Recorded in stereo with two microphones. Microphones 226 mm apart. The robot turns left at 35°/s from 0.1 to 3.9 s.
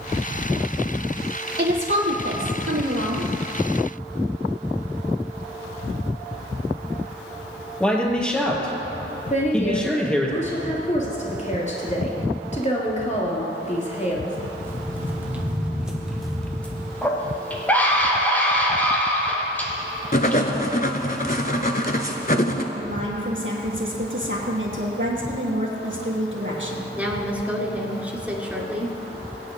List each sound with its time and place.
1.6 s a woman speaking: 45° right, 4 m; by 3.3 s 105° right, 4 m
7.8 s a man speaking: 5° left (ahead or behind), 2 m
9.3 s a woman speaking: 30° left (ahead or behind), 2.5 m
14.6 s footsteps: 10° right (ahead or behind), 3 m; by 16.9 s 10° left (ahead or behind), 1.4 m
17.0 s a scream: 10° left (ahead or behind), 4 m
20.1 s writing: 40° left (ahead or behind), 0.8 m
22.8 s a woman speaking: 60° right (ahead or behind), 2.5 m
26.9 s a woman speaking: 5° right (ahead or behind), 2.0 m